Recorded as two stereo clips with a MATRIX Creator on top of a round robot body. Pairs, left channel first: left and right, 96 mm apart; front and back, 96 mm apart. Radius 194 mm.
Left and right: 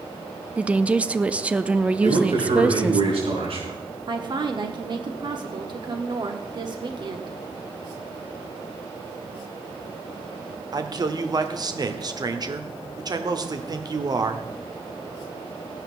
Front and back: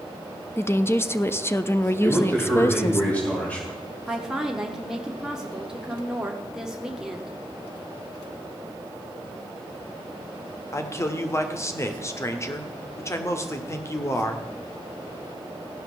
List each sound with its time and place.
0.6 s a woman speaking: 25° right, 0.9 m
2.0 s a man speaking: 75° right, 6 m
4.1 s a woman speaking: 100° right, 1.6 m
10.7 s a man speaking: 55° right, 1.8 m